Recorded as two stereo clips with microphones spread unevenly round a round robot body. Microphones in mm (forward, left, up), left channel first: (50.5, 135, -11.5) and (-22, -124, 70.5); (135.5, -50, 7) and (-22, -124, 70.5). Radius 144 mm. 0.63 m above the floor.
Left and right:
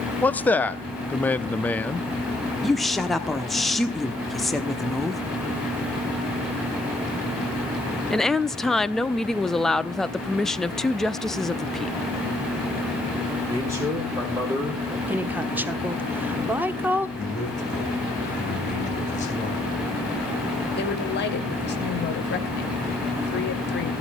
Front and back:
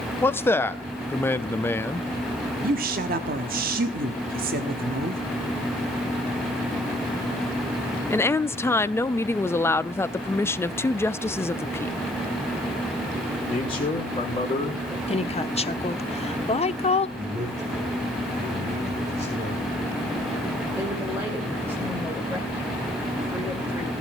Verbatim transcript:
What's that? Demanded the man. You shut up or I'll shoot you, he said with an oath. In Anne's time, no meeting was allowed without the permission of two justices of the peace. Nature, my mother. Kennicott chuckled. Why, Cole?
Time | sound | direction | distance
0.2 | a man speaking | 30° left | 0.8 m
2.6 | a woman speaking | 150° left | 1.0 m
8.1 | a woman speaking | 15° left | 0.6 m
13.5 | a man speaking | 20° right | 2 m
15.1 | a woman speaking | 15° right | 1.3 m
17.2 | a man speaking | 135° left | 5 m
20.8 | a woman speaking | 120° left | 2.5 m